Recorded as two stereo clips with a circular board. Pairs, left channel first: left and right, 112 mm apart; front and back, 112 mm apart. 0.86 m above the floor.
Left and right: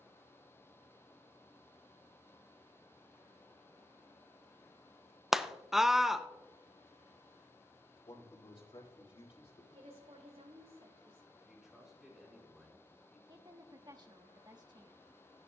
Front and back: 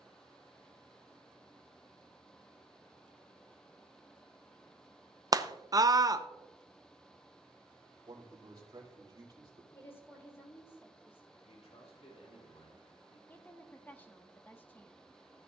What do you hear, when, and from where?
5.3 s a scream: 175° right, 0.6 m
8.1 s a man speaking: 125° left, 4 m
9.7 s a woman speaking: 70° right, 3.5 m
11.3 s a man speaking: 5° right, 3 m
13.3 s a woman speaking: 65° right, 1.1 m